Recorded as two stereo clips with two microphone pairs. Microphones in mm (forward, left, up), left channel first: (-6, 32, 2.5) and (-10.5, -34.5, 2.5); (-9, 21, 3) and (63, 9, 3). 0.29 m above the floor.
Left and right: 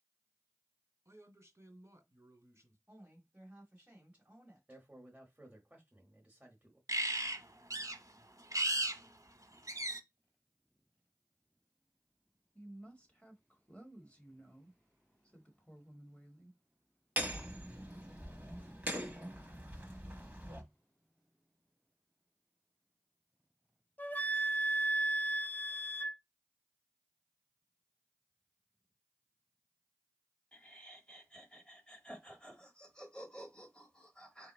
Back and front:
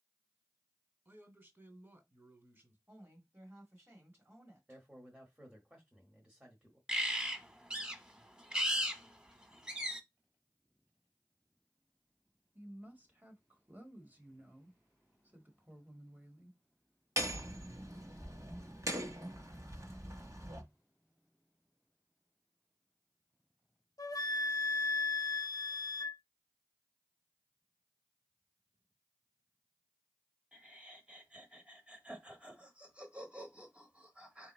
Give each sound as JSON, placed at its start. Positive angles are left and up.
{"t": 1.1, "sound": "a man speaking", "azimuth_deg": -60, "distance_m": 2.0}
{"t": 2.9, "sound": "a woman speaking", "azimuth_deg": -40, "distance_m": 1.5}
{"t": 4.7, "sound": "a man speaking", "azimuth_deg": -60, "distance_m": 1.3}
{"t": 6.9, "sound": "a bird", "azimuth_deg": -85, "distance_m": 0.7}
{"t": 12.6, "sound": "a woman speaking", "azimuth_deg": 35, "distance_m": 1.3}
{"t": 17.2, "sound": "hammering", "azimuth_deg": -35, "distance_m": 1.2}
{"t": 24.0, "sound": "a flute", "azimuth_deg": 145, "distance_m": 0.5}
{"t": 30.5, "sound": "laughter", "azimuth_deg": 35, "distance_m": 1.1}